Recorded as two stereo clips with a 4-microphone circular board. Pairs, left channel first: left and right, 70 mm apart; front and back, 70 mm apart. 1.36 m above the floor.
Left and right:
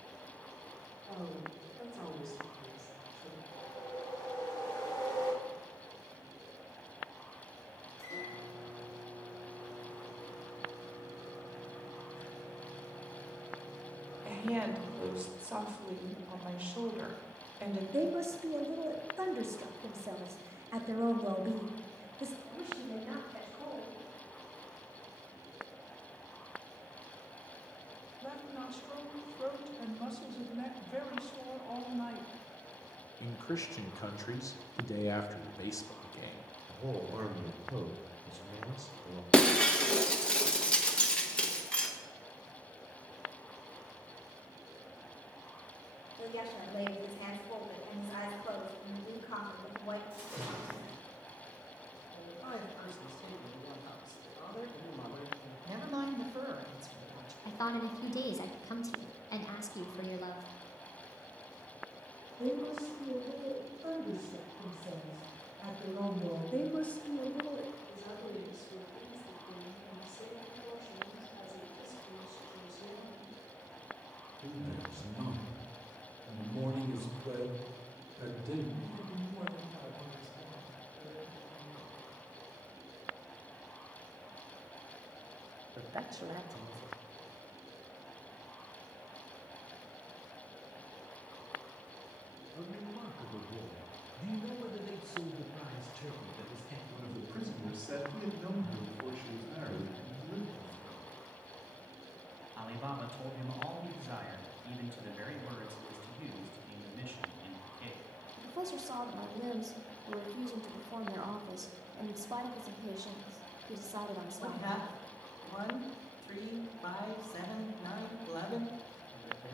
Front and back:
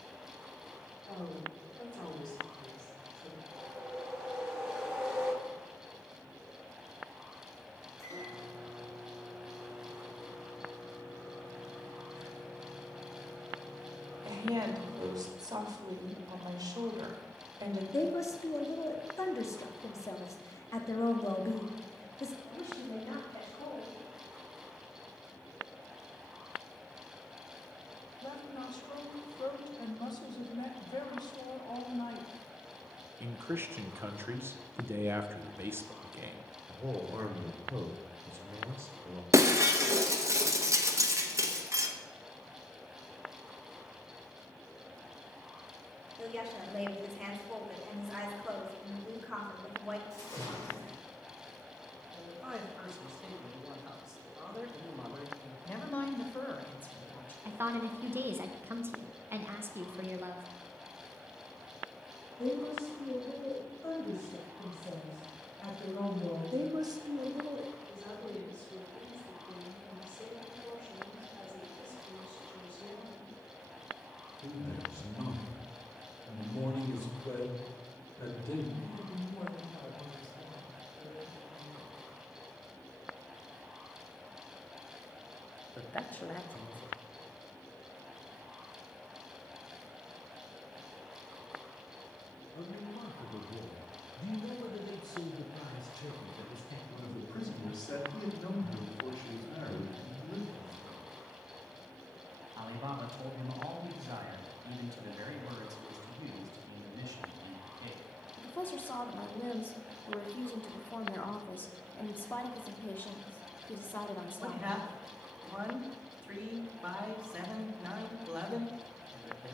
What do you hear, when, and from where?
1.1 s a woman speaking: 5° left, 3 m
3.5 s a whoosh: 100° left, 1.7 m
8.0 s a microwave: 45° left, 3 m
14.2 s a woman speaking: 160° right, 1.2 m
17.9 s a woman speaking: 40° right, 0.9 m
22.4 s a woman speaking: 5° right, 3 m
28.2 s a woman speaking: 10° left, 1.3 m
33.2 s a man speaking: 125° left, 0.6 m
36.7 s a man speaking: 130° right, 0.8 m
39.3 s breaking glass: 160° left, 0.8 m
46.2 s a woman speaking: 95° left, 1.9 m
50.1 s a splash: 25° right, 4.5 m
52.1 s a man speaking: 100° left, 1.3 m
55.6 s a woman speaking: 65° right, 1.1 m
57.5 s a woman speaking: 125° left, 0.8 m
62.4 s a woman speaking: 50° right, 1.5 m
66.5 s a woman speaking: 160° left, 0.9 m
67.9 s a woman speaking: 75° left, 4 m
74.4 s a man speaking: 40° right, 1.7 m
78.8 s a woman speaking: straight ahead, 3 m
85.8 s a man speaking: 65° right, 0.7 m
92.5 s a man speaking: 10° left, 0.8 m
96.9 s a man speaking: 25° right, 1.8 m
102.6 s a man speaking: 150° right, 1.2 m
108.4 s a woman speaking: 60° right, 0.9 m
114.4 s a man speaking: 105° left, 1.4 m